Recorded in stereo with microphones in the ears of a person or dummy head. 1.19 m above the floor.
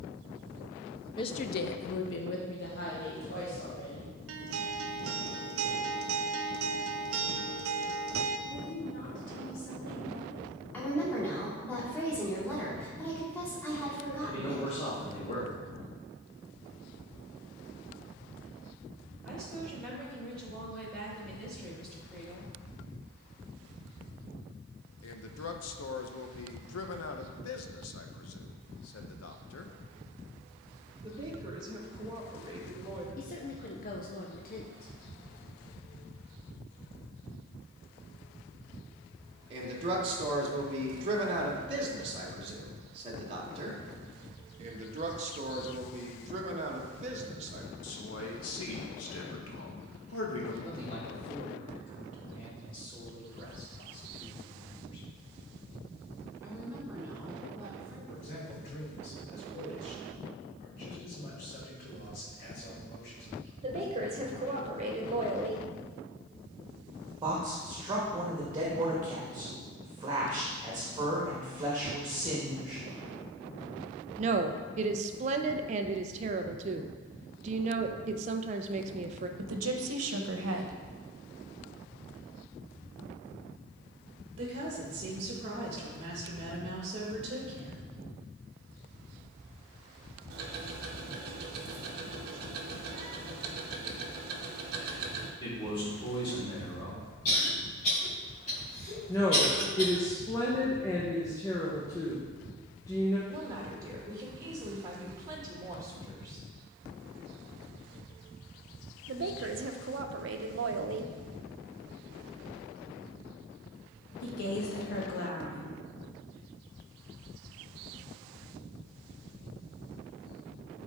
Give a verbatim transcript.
Mister Dick, who had been with me to Highgate twice already. I remember now, that phrase in your letter, but I confess I had forgotten. They no worse off than they were. I suppose your memory can reach a long way back into history, Mister Credo. And the drugstores will be driven out of business, I presume, said the doctor. The bakers have cooperated, Lord. He certainly couldn't go as Lord Lieutenant. And the drugstores will be driven out of business, I presume, said the doctor. And the drugstores will be driven out of business, I presume. So it seems, General. Hardly nothing like a foreign command and solely press. I remember now that, for example, dreams, as well as are just as much subject to loss as our emotions. The bakers have cooperated loyally. Box struck one of the dead water cats, flashed as fur and flesh would singe. No, it is splendid and it is terrible too. Do you know, it, it sometimes makes me afraid. The gypsy shook her head. The cousin seemed surprised when Master Madam Mouse overtook him. It was poison, Emerald. No, it is splendid and it is terrible too. Do you know? No matter, dear. We can easily find you plenty more sweeters. The bakers have cooperated loyally. He gazed at her glowering.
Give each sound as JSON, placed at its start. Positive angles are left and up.
{"t": 1.2, "sound": "a woman speaking", "side_deg": 20, "distance_m": 0.7}
{"t": 4.3, "sound": "a guitar", "side_deg": -75, "distance_m": 0.7}
{"t": 8.5, "sound": "a woman speaking", "side_deg": 60, "distance_m": 2.0}
{"t": 10.7, "sound": "a woman speaking", "side_deg": 10, "distance_m": 2.5}
{"t": 14.1, "sound": "a man speaking", "side_deg": 30, "distance_m": 1.6}
{"t": 19.2, "sound": "a woman speaking", "side_deg": 5, "distance_m": 3.5}
{"t": 25.0, "sound": "a man speaking", "side_deg": 75, "distance_m": 0.9}
{"t": 31.0, "sound": "a woman speaking", "side_deg": -25, "distance_m": 1.6}
{"t": 33.2, "sound": "a woman speaking", "side_deg": 35, "distance_m": 0.7}
{"t": 39.5, "sound": "a man speaking", "side_deg": -35, "distance_m": 1.8}
{"t": 44.6, "sound": "a man speaking", "side_deg": -40, "distance_m": 1.3}
{"t": 47.8, "sound": "a man speaking", "side_deg": 75, "distance_m": 1.6}
{"t": 50.6, "sound": "a man speaking", "side_deg": 30, "distance_m": 3.5}
{"t": 56.4, "sound": "a woman speaking", "side_deg": -10, "distance_m": 2.5}
{"t": 58.1, "sound": "a man speaking", "side_deg": 55, "distance_m": 3.5}
{"t": 63.6, "sound": "a woman speaking", "side_deg": -35, "distance_m": 1.2}
{"t": 67.2, "sound": "a woman speaking", "side_deg": -25, "distance_m": 1.4}
{"t": 74.2, "sound": "a woman speaking", "side_deg": -40, "distance_m": 0.6}
{"t": 79.4, "sound": "a woman speaking", "side_deg": -80, "distance_m": 1.1}
{"t": 84.4, "sound": "a woman speaking", "side_deg": -40, "distance_m": 1.7}
{"t": 90.3, "sound": "ticking", "side_deg": -55, "distance_m": 1.2}
{"t": 95.4, "sound": "a man speaking", "side_deg": 25, "distance_m": 3.5}
{"t": 97.2, "sound": "a cough", "side_deg": 40, "distance_m": 3.0}
{"t": 99.1, "sound": "a woman speaking", "side_deg": 15, "distance_m": 1.0}
{"t": 103.3, "sound": "a woman speaking", "side_deg": -20, "distance_m": 3.0}
{"t": 109.1, "sound": "a woman speaking", "side_deg": -70, "distance_m": 0.8}
{"t": 114.2, "sound": "a woman speaking", "side_deg": 55, "distance_m": 1.7}